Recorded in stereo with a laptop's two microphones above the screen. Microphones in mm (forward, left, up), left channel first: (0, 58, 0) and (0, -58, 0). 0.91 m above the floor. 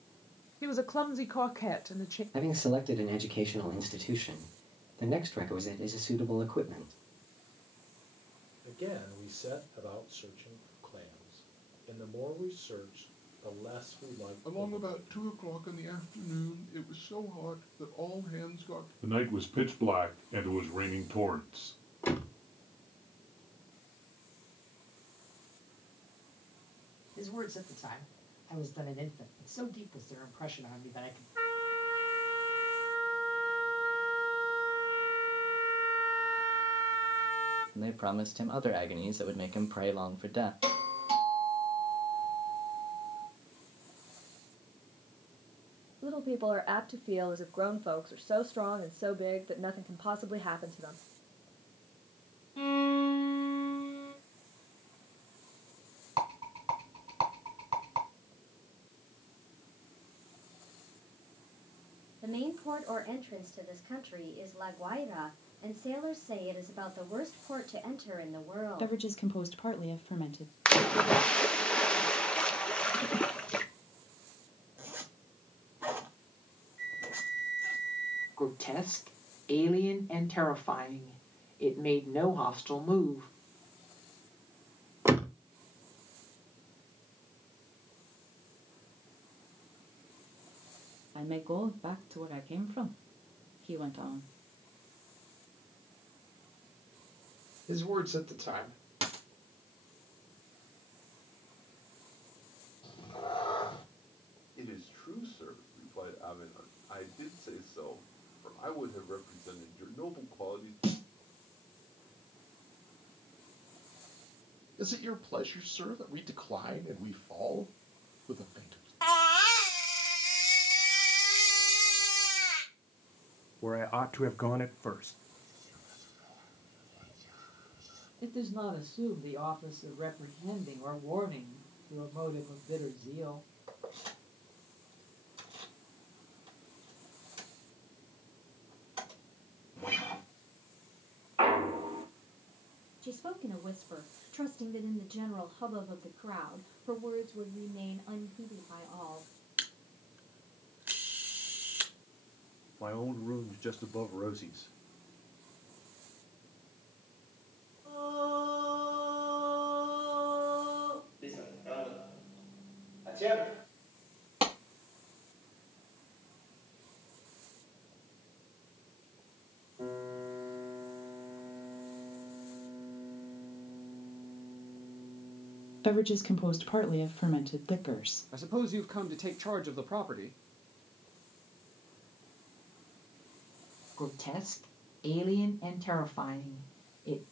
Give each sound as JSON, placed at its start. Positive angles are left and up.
{"t": 0.6, "sound": "a woman speaking", "side_deg": 30, "distance_m": 0.7}
{"t": 2.3, "sound": "a man speaking", "side_deg": -45, "distance_m": 1.7}
{"t": 8.6, "sound": "a man speaking", "side_deg": -70, "distance_m": 2.5}
{"t": 14.4, "sound": "a man speaking", "side_deg": 40, "distance_m": 1.1}
{"t": 19.0, "sound": "a man speaking", "side_deg": -65, "distance_m": 1.1}
{"t": 22.0, "sound": "a door slam", "side_deg": 20, "distance_m": 1.5}
{"t": 27.2, "sound": "a man speaking", "side_deg": 40, "distance_m": 1.6}
{"t": 31.4, "sound": "a trumpet", "side_deg": -30, "distance_m": 2.0}
{"t": 37.8, "sound": "a man speaking", "side_deg": -45, "distance_m": 0.8}
{"t": 40.6, "sound": "a doorbell", "side_deg": -60, "distance_m": 2.5}
{"t": 46.0, "sound": "a woman speaking", "side_deg": -50, "distance_m": 0.6}
{"t": 52.6, "sound": "a violin", "side_deg": 60, "distance_m": 1.5}
{"t": 56.2, "sound": "a rattle", "side_deg": -65, "distance_m": 2.5}
{"t": 62.2, "sound": "a woman speaking", "side_deg": -40, "distance_m": 1.6}
{"t": 68.8, "sound": "a woman speaking", "side_deg": 65, "distance_m": 0.6}
{"t": 70.7, "sound": "a splash", "side_deg": 10, "distance_m": 0.6}
{"t": 74.8, "sound": "a zipper", "side_deg": -20, "distance_m": 1.0}
{"t": 76.8, "sound": "a flute", "side_deg": 5, "distance_m": 1.1}
{"t": 78.4, "sound": "a woman speaking", "side_deg": 15, "distance_m": 1.7}
{"t": 85.0, "sound": "a door slam", "side_deg": -25, "distance_m": 0.9}
{"t": 91.2, "sound": "a woman speaking", "side_deg": -70, "distance_m": 0.8}
{"t": 97.7, "sound": "a man speaking", "side_deg": -75, "distance_m": 2.5}
{"t": 99.0, "sound": "a dropped coin", "side_deg": -65, "distance_m": 0.9}
{"t": 102.8, "sound": "a cat meowing", "side_deg": 50, "distance_m": 0.9}
{"t": 104.6, "sound": "a man speaking", "side_deg": 50, "distance_m": 1.5}
{"t": 110.8, "sound": "a snare drum", "side_deg": -60, "distance_m": 2.5}
{"t": 114.8, "sound": "a man speaking", "side_deg": -55, "distance_m": 1.0}
{"t": 119.0, "sound": "a baby crying", "side_deg": 35, "distance_m": 0.8}
{"t": 123.6, "sound": "a man speaking", "side_deg": 20, "distance_m": 0.5}
{"t": 125.3, "sound": "whispering", "side_deg": -30, "distance_m": 0.5}
{"t": 128.2, "sound": "a man speaking", "side_deg": -50, "distance_m": 1.2}
{"t": 133.7, "sound": "keys jangling", "side_deg": -55, "distance_m": 3.0}
{"t": 139.8, "sound": "a guitar", "side_deg": 20, "distance_m": 0.8}
{"t": 141.4, "sound": "a clunk", "side_deg": -55, "distance_m": 1.2}
{"t": 143.0, "sound": "a woman speaking", "side_deg": -50, "distance_m": 1.2}
{"t": 149.6, "sound": "a camera shutter", "side_deg": -15, "distance_m": 0.6}
{"t": 152.8, "sound": "a man speaking", "side_deg": 25, "distance_m": 1.2}
{"t": 157.8, "sound": "singing", "side_deg": -45, "distance_m": 1.8}
{"t": 161.2, "sound": "running footsteps", "side_deg": 15, "distance_m": 0.9}
{"t": 164.4, "sound": "a clap", "side_deg": -60, "distance_m": 1.4}
{"t": 169.8, "sound": "a piano", "side_deg": -65, "distance_m": 2.5}
{"t": 175.8, "sound": "a woman speaking", "side_deg": 60, "distance_m": 0.8}
{"t": 178.3, "sound": "a man speaking", "side_deg": -35, "distance_m": 0.7}
{"t": 184.0, "sound": "a woman speaking", "side_deg": 40, "distance_m": 1.0}